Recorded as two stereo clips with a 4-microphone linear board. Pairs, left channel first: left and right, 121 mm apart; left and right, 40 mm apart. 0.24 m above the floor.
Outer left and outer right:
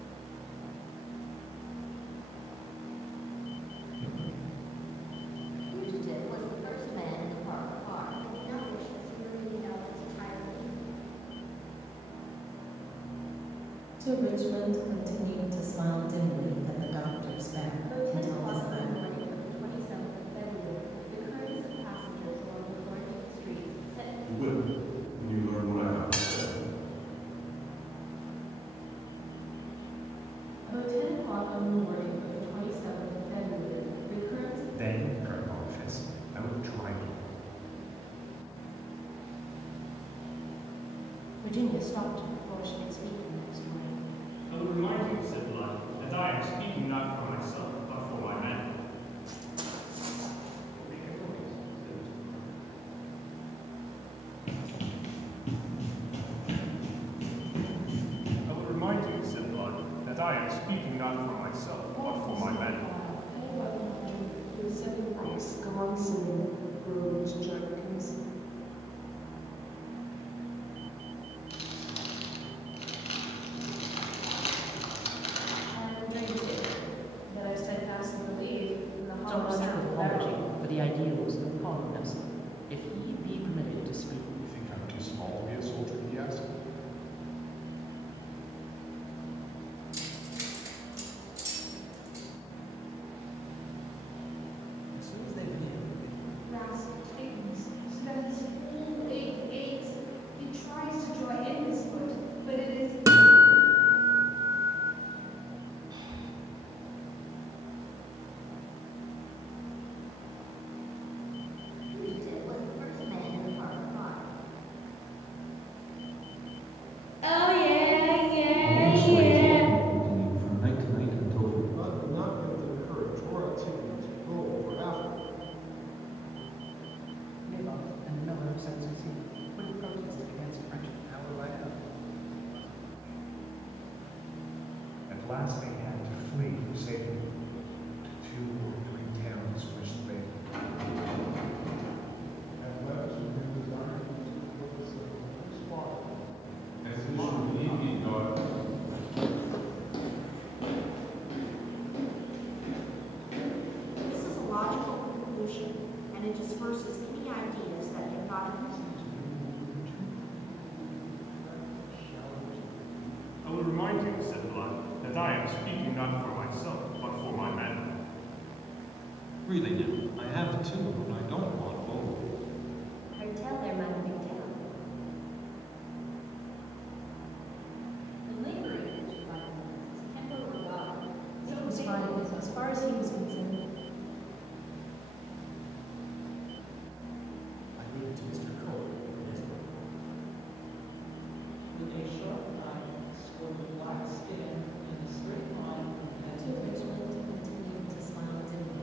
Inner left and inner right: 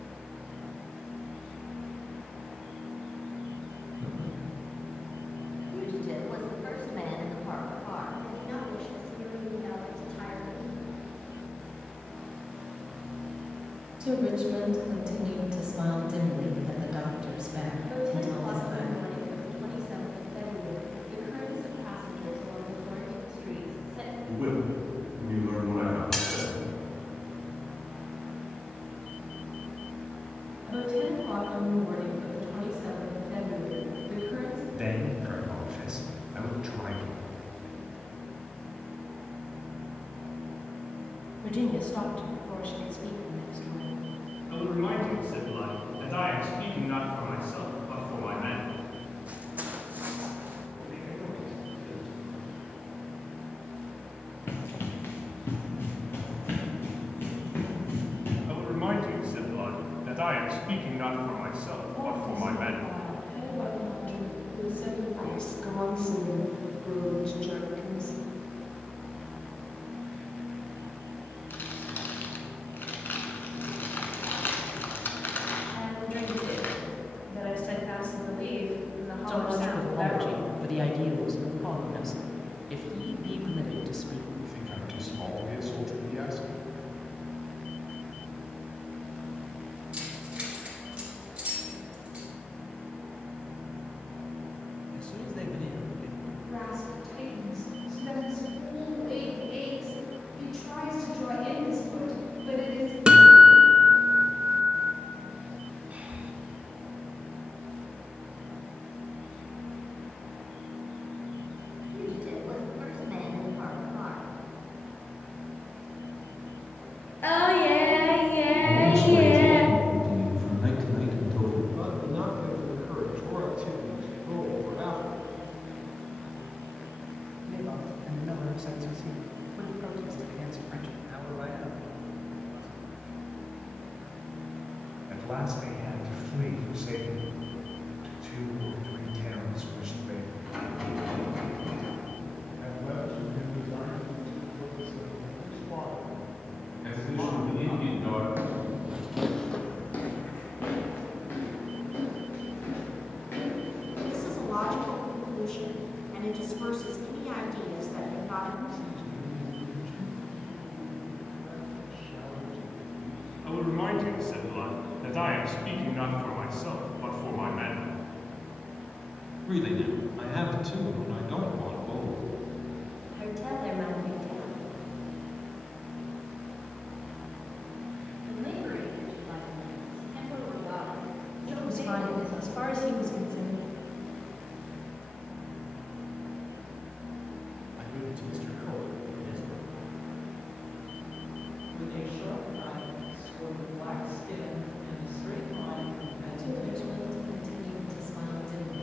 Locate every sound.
4.0 s a man speaking: 60° right (ahead or behind), 2.5 m
5.6 s a woman speaking: 45° left (ahead or behind), 1.5 m
8.2 s a woman speaking: 30° left (ahead or behind), 2.5 m
14.0 s a woman speaking: 20° right (ahead or behind), 1.5 m
17.8 s a woman speaking: 20° right (ahead or behind), 1.2 m
24.2 s a man speaking: 55° right (ahead or behind), 2 m
26.1 s dishes clattering: 10° left (ahead or behind), 0.8 m
30.7 s a woman speaking: 20° right (ahead or behind), 2.5 m
34.7 s a man speaking: 20° right (ahead or behind), 1.3 m
41.4 s a woman speaking: 35° left (ahead or behind), 1.7 m
44.5 s a man speaking: 60° left (ahead or behind), 3 m
49.3 s footsteps: 30° right (ahead or behind), 0.8 m; by 50.6 s 55° right (ahead or behind), 1.4 m
50.7 s a man speaking: 10° left (ahead or behind), 1.7 m
54.5 s running footsteps: 80° left, 1.0 m; by 58.4 s 65° left (ahead or behind), 4 m
58.5 s a man speaking: 30° right (ahead or behind), 1.0 m
61.9 s a woman speaking: 45° left (ahead or behind), 2 m
65.2 s a woman speaking: 25° left (ahead or behind), 1.5 m
71.5 s crumpling: 60° left (ahead or behind), 0.8 m
75.8 s a woman speaking: 35° left (ahead or behind), 1.6 m
79.3 s a woman speaking: 10° left (ahead or behind), 1.1 m
84.4 s a man speaking: 5° right (ahead or behind), 1.4 m
89.9 s keys jangling: 25° right (ahead or behind), 3 m
94.9 s a man speaking: 25° left (ahead or behind), 1.2 m
96.3 s a woman speaking: 5° left (ahead or behind), 2.5 m
103.1 s a guitar: 25° right (ahead or behind), 0.6 m
105.9 s breathing: 35° right (ahead or behind), 1.0 m
111.8 s a woman speaking: 25° right (ahead or behind), 2 m
117.2 s singing: 65° left (ahead or behind), 1.1 m
118.6 s a man speaking: 10° left (ahead or behind), 1.7 m
121.8 s a man speaking: 30° right (ahead or behind), 1.4 m
127.5 s a man speaking: 15° right (ahead or behind), 1.3 m
131.0 s a man speaking: 15° right (ahead or behind), 1.2 m
135.1 s a man speaking: 15° right (ahead or behind), 0.9 m
140.4 s a rattle: centre (ahead or behind), 2.5 m
142.5 s a man speaking: 40° left (ahead or behind), 1.2 m
146.8 s a man speaking: 40° left (ahead or behind), 2.0 m
148.4 s footsteps: 65° right (ahead or behind), 0.7 m; by 154.9 s 65° left (ahead or behind), 4.5 m
154.1 s a woman speaking: 15° left (ahead or behind), 2.5 m
158.6 s a man speaking: 10° left (ahead or behind), 1.3 m
163.4 s a man speaking: 15° left (ahead or behind), 1.4 m
169.5 s a man speaking: centre (ahead or behind), 1.4 m
173.1 s a woman speaking: 5° right (ahead or behind), 1.3 m
178.3 s a woman speaking: 30° right (ahead or behind), 1.3 m
181.5 s a woman speaking: 25° left (ahead or behind), 1.5 m
187.8 s a man speaking: 30° right (ahead or behind), 1.5 m
191.7 s a woman speaking: 55° left (ahead or behind), 3 m
196.4 s a woman speaking: 25° left (ahead or behind), 1.9 m